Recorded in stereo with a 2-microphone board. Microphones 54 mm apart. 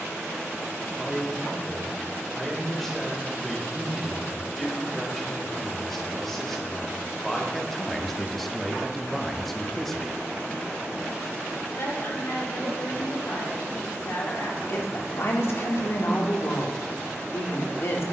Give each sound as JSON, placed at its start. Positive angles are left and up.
{"t": 1.0, "sound": "a man speaking", "side_deg": 5, "distance_m": 1.8}
{"t": 7.5, "sound": "a man speaking", "side_deg": 5, "distance_m": 0.8}
{"t": 11.8, "sound": "a woman speaking", "side_deg": 70, "distance_m": 3.5}
{"t": 14.7, "sound": "a woman speaking", "side_deg": 55, "distance_m": 1.3}